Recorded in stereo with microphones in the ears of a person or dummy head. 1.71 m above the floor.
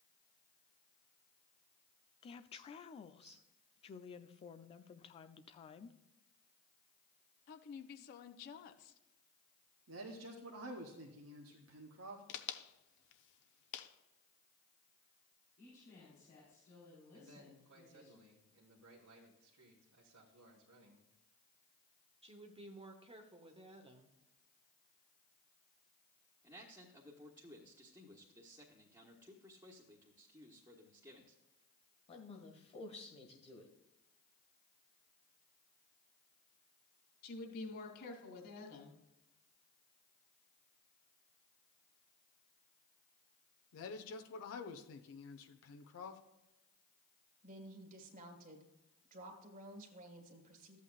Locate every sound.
2.2 s a woman speaking: 35° left (ahead or behind), 0.6 m
7.5 s a woman speaking: 60° left (ahead or behind), 1.0 m
9.9 s a man speaking: 75° right (ahead or behind), 1.0 m
12.3 s a crack: 65° left (ahead or behind), 0.9 m
15.6 s a woman speaking: 50° left (ahead or behind), 4.5 m
17.1 s a man speaking: 70° right (ahead or behind), 1.7 m
22.2 s a woman speaking: 25° right (ahead or behind), 1.0 m
26.4 s a man speaking: 25° right (ahead or behind), 1.4 m
32.1 s a man speaking: 35° left (ahead or behind), 1.9 m
37.2 s a woman speaking: 60° left (ahead or behind), 3 m
43.7 s a man speaking: 85° left, 1.1 m
47.4 s a woman speaking: 50° right (ahead or behind), 1.9 m